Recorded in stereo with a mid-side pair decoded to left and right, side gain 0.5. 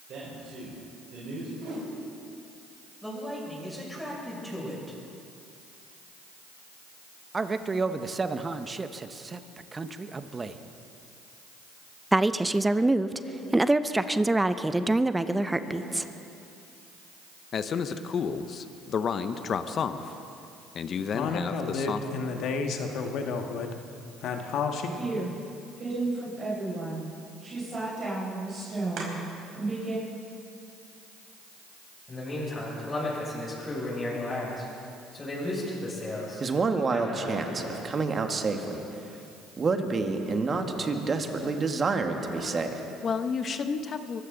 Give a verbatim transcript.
Then, too, the news. The lightning is attracted to it. Our victory over the seven Han ships had set the country ablaze. Fatty tissues are removed, and other obstructions eradicated during the regular heartbeats. As soon as it cools, the rind drops off, and you then Monica have the soft... in the days of her widowhood, and how she... Here, hidden from everyone, she sat down on a stone and began... In the meantime, Telemachus and his crew were nearing land, so they loosed the sails. His one wild chance of coming out safely would be in not too desperately desiring to be safe. Well, you shouldn't have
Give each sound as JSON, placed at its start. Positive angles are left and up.
{"t": 0.1, "sound": "a man speaking", "azimuth_deg": -60, "distance_m": 4.5}
{"t": 1.6, "sound": "a whoosh", "azimuth_deg": -65, "distance_m": 7.5}
{"t": 3.0, "sound": "a man speaking", "azimuth_deg": 0, "distance_m": 6.5}
{"t": 7.3, "sound": "a man speaking", "azimuth_deg": -25, "distance_m": 1.0}
{"t": 12.1, "sound": "a woman speaking", "azimuth_deg": -10, "distance_m": 0.6}
{"t": 17.5, "sound": "a man speaking", "azimuth_deg": 50, "distance_m": 0.8}
{"t": 21.1, "sound": "a man speaking", "azimuth_deg": 65, "distance_m": 1.8}
{"t": 25.0, "sound": "a woman speaking", "azimuth_deg": -40, "distance_m": 5.0}
{"t": 29.0, "sound": "chopping", "azimuth_deg": -60, "distance_m": 4.5}
{"t": 32.1, "sound": "a man speaking", "azimuth_deg": 25, "distance_m": 6.0}
{"t": 36.4, "sound": "a man speaking", "azimuth_deg": -35, "distance_m": 1.7}
{"t": 43.0, "sound": "a woman speaking", "azimuth_deg": 45, "distance_m": 1.0}